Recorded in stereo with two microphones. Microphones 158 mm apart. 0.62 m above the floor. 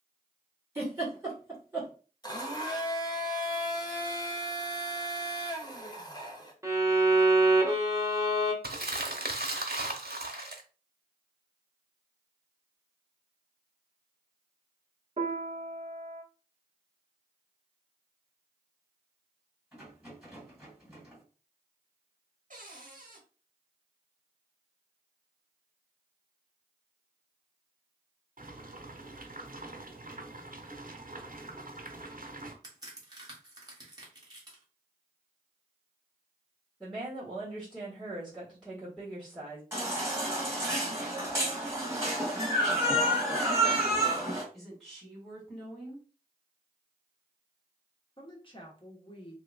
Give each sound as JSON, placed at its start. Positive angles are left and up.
{"t": 0.8, "sound": "a giggle", "side_deg": -15, "distance_m": 1.7}
{"t": 2.2, "sound": "a blender", "side_deg": 25, "distance_m": 0.9}
{"t": 6.6, "sound": "a violin", "side_deg": -20, "distance_m": 0.8}
{"t": 8.6, "sound": "crumpling", "side_deg": -80, "distance_m": 0.8}
{"t": 15.2, "sound": "a piano", "side_deg": -45, "distance_m": 0.9}
{"t": 19.7, "sound": "a rattle", "side_deg": -5, "distance_m": 2.0}
{"t": 22.5, "sound": "a cupboard door", "side_deg": -55, "distance_m": 1.1}
{"t": 28.4, "sound": "boiling", "side_deg": -65, "distance_m": 0.9}
{"t": 32.6, "sound": "a crack", "side_deg": -25, "distance_m": 1.4}
{"t": 36.8, "sound": "a woman speaking", "side_deg": 0, "distance_m": 1.7}
{"t": 39.7, "sound": "a baby crying", "side_deg": -15, "distance_m": 1.6}
{"t": 44.5, "sound": "a woman speaking", "side_deg": 0, "distance_m": 2.0}
{"t": 48.2, "sound": "a woman speaking", "side_deg": 30, "distance_m": 1.2}